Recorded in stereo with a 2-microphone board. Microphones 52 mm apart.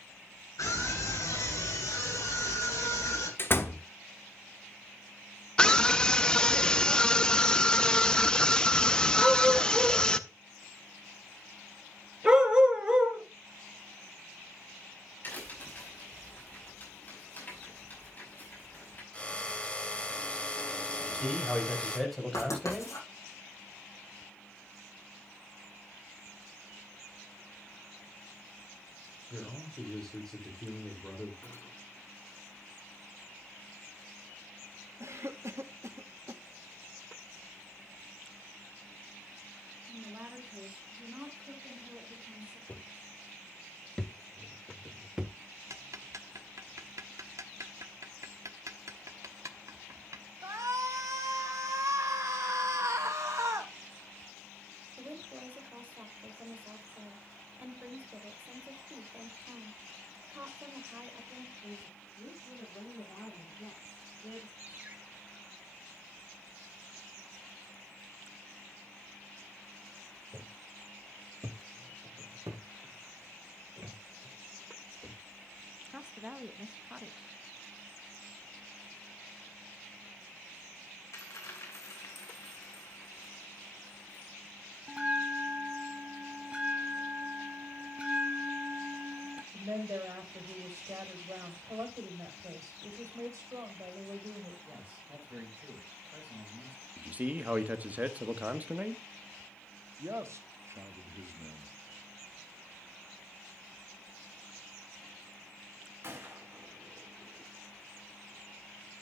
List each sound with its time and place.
0.6 s a scream: 80° left, 9 m; by 3.3 s 85° left, 8.5 m
3.4 s a door slam: 45° left (ahead or behind), 1.1 m
5.6 s a scream: 15° left (ahead or behind), 0.6 m
9.2 s a dog barking: 15° right (ahead or behind), 3 m
15.2 s a crack: 35° left (ahead or behind), 5.5 m
19.1 s a drill: 25° left (ahead or behind), 2.5 m
21.0 s a man speaking: 5° left (ahead or behind), 4.5 m
22.3 s writing: 80° left, 8 m
29.3 s a man speaking: 10° left (ahead or behind), 2.5 m
31.4 s cutlery clinking: 50° left (ahead or behind), 9 m
35.0 s a cough: 55° right (ahead or behind), 0.9 m
39.9 s a woman speaking: 25° right (ahead or behind), 5 m
42.7 s footsteps: 25° left (ahead or behind), 1.3 m; by 45.4 s 15° right (ahead or behind), 1.0 m
45.7 s ticking: 75° right (ahead or behind), 0.9 m
50.4 s a shout: 80° right, 2.5 m
55.0 s a woman speaking: 35° right (ahead or behind), 2.5 m
61.6 s a woman speaking: 75° left (ahead or behind), 7 m
64.6 s a ringtone: 40° right (ahead or behind), 5.5 m
70.3 s footsteps: 55° right (ahead or behind), 2 m; by 75.2 s 35° right (ahead or behind), 4.5 m
75.9 s a woman speaking: 15° right (ahead or behind), 0.8 m
81.1 s a dropped coin: 65° left (ahead or behind), 2.5 m
84.9 s a bell: 20° right (ahead or behind), 0.7 m
89.5 s a woman speaking: 70° right (ahead or behind), 3.5 m
94.7 s a man speaking: 35° right (ahead or behind), 4.5 m
97.0 s a man speaking: 30° right (ahead or behind), 0.9 m
100.0 s a man speaking: 60° right (ahead or behind), 1.2 m
106.0 s a gunshot: 50° right (ahead or behind), 2.5 m